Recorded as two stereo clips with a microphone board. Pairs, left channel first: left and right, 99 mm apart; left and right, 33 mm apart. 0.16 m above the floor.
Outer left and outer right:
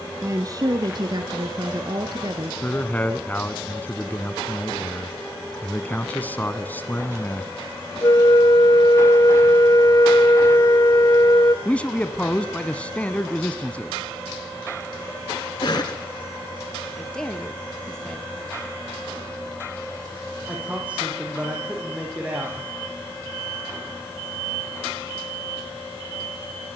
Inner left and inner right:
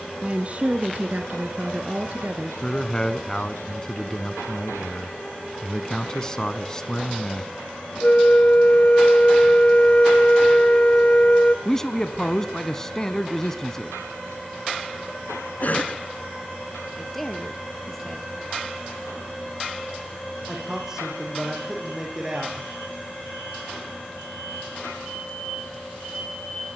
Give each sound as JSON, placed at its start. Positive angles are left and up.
{"t": 0.2, "sound": "a woman speaking", "side_deg": -30, "distance_m": 1.5}
{"t": 2.6, "sound": "a man speaking", "side_deg": 20, "distance_m": 1.6}
{"t": 8.0, "sound": "a flute", "side_deg": 40, "distance_m": 0.9}
{"t": 11.7, "sound": "a man speaking", "side_deg": 15, "distance_m": 1.0}
{"t": 15.6, "sound": "a cough", "side_deg": 45, "distance_m": 2.0}
{"t": 17.0, "sound": "a woman speaking", "side_deg": 5, "distance_m": 3.0}
{"t": 20.5, "sound": "a man speaking", "side_deg": -15, "distance_m": 9.0}